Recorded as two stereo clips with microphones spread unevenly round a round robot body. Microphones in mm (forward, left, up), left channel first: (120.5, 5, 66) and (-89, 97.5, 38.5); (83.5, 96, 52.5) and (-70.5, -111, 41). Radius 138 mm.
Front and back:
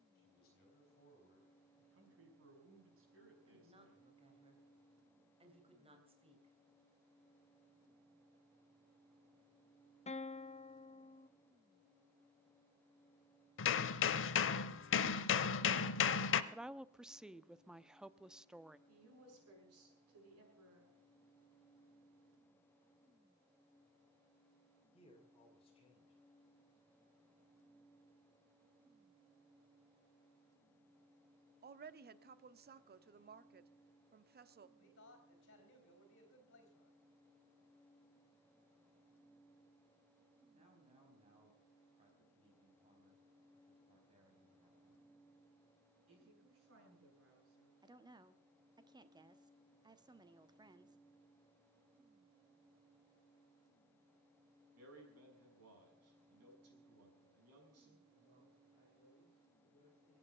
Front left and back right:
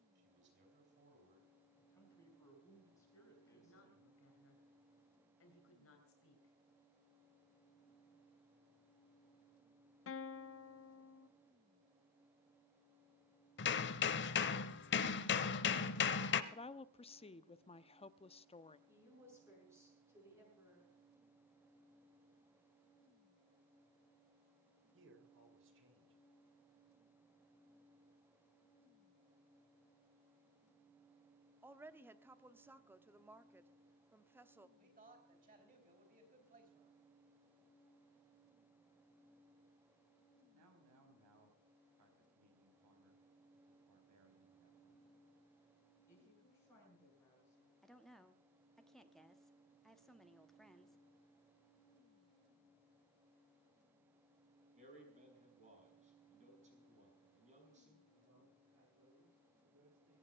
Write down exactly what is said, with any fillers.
She was never forward, a country for a wounded spirit, they did not look at her, and he could not speak. But I will proceed with my hopeless story. He who whispers to the emperor, "Here all was changed." Already had Caponsacco to the market from Fessel. We thought that Chattanooga would be a good place for him. Now, now, now, cried the Canadian founder, more there than If you could find the rose. I don't know. I can't guess. I have so many old friends. Married men had wives, notes of blood, and young single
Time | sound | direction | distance
0.1 | a man speaking | 80° right | 5.5 m
1.8 | a man speaking | 130° left | 6 m
3.4 | a woman speaking | 90° left | 2.5 m
10.1 | a guitar | 40° left | 0.7 m
13.6 | hammering | 5° left | 0.7 m
16.5 | a woman speaking | 90° left | 0.6 m
18.9 | a woman speaking | 155° left | 6.5 m
24.9 | a man speaking | 95° right | 3 m
31.6 | a woman speaking | 155° left | 0.9 m
34.8 | a man speaking | 70° right | 4 m
40.5 | a man speaking | 140° right | 5 m
46.1 | a woman speaking | 135° left | 7 m
47.8 | a woman speaking | 145° left | 1.2 m
54.7 | a man speaking | 170° left | 6 m
58.1 | a man speaking | 95° right | 10 m